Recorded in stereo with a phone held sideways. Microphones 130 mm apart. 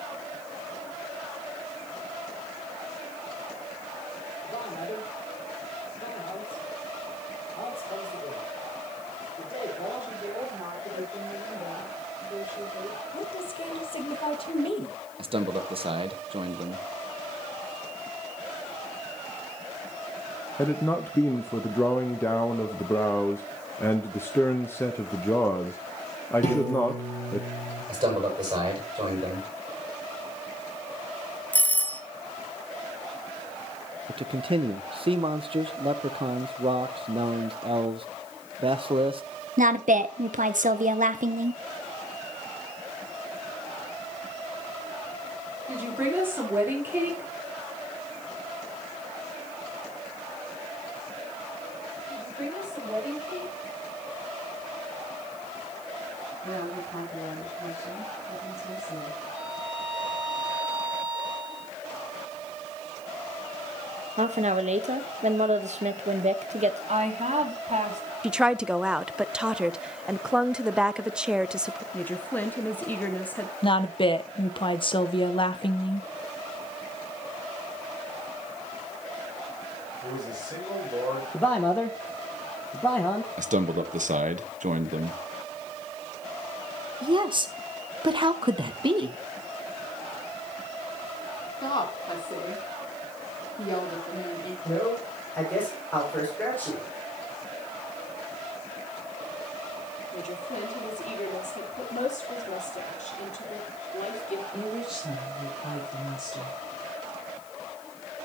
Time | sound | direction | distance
4.4 | a man speaking | 45° left (ahead or behind) | 4.5 m
10.0 | a woman speaking | 15° right (ahead or behind) | 5.5 m
13.1 | a woman speaking | 45° left (ahead or behind) | 1.9 m
15.2 | a man speaking | 45° right (ahead or behind) | 1.2 m
20.6 | a man speaking | 15° left (ahead or behind) | 0.8 m
26.4 | a piano | 75° left (ahead or behind) | 4.5 m
27.9 | a man speaking | 35° right (ahead or behind) | 6 m
31.5 | a doorbell | 10° left (ahead or behind) | 0.8 m
34.1 | a man speaking | 45° right (ahead or behind) | 0.7 m
39.6 | a woman speaking | 80° right | 0.9 m
45.7 | a woman speaking | 15° right (ahead or behind) | 4.5 m
52.1 | a woman speaking | 10° right (ahead or behind) | 6.5 m
56.4 | a woman speaking | 20° left (ahead or behind) | 7 m
59.3 | a violin | 10° right (ahead or behind) | 4 m
64.2 | a woman speaking | 60° right (ahead or behind) | 1.2 m
66.9 | a woman speaking | 55° right (ahead or behind) | 2.5 m
68.2 | a woman speaking | 5° right (ahead or behind) | 0.5 m
71.9 | a woman speaking | 15° left (ahead or behind) | 0.9 m
73.6 | a woman speaking | 40° left (ahead or behind) | 0.9 m
80.0 | a man speaking | 30° right (ahead or behind) | 7 m
81.3 | a man speaking | 10° left (ahead or behind) | 1.3 m
83.4 | a man speaking | 75° right (ahead or behind) | 1.1 m
87.0 | a woman speaking | 40° right (ahead or behind) | 1.2 m
91.6 | a woman speaking | 35° left (ahead or behind) | 3 m
94.6 | a man speaking | 15° left (ahead or behind) | 5.5 m
100.1 | a woman speaking | 65° left (ahead or behind) | 4 m
104.5 | a woman speaking | 5° right (ahead or behind) | 4.5 m